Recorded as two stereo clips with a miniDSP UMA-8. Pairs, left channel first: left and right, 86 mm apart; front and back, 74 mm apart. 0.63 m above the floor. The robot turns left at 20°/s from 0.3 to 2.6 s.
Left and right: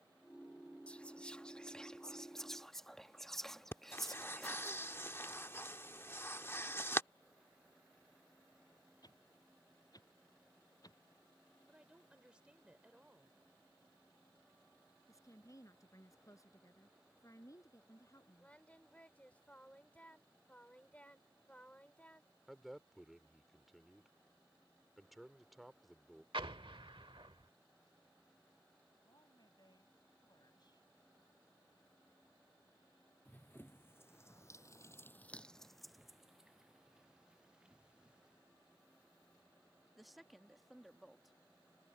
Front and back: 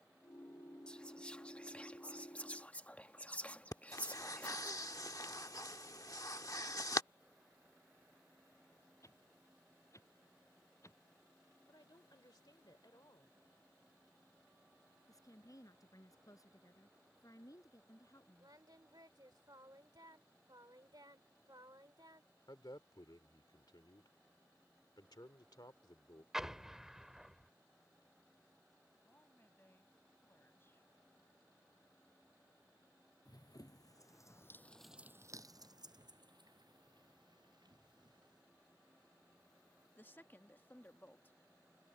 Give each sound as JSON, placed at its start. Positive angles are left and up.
{"t": 0.9, "sound": "whispering", "azimuth_deg": 55}
{"t": 3.7, "sound": "breathing", "azimuth_deg": 35}
{"t": 9.0, "sound": "a whoosh", "azimuth_deg": 50}
{"t": 11.7, "sound": "a woman speaking", "azimuth_deg": -10}
{"t": 15.1, "sound": "a woman speaking", "azimuth_deg": 40}
{"t": 18.4, "sound": "singing", "azimuth_deg": 165}
{"t": 22.5, "sound": "a man speaking", "azimuth_deg": 0}
{"t": 26.3, "sound": "an explosion", "azimuth_deg": -95}
{"t": 29.0, "sound": "a woman speaking", "azimuth_deg": 60}
{"t": 33.2, "sound": "running footsteps", "azimuth_deg": 25}
{"t": 40.0, "sound": "a woman speaking", "azimuth_deg": 0}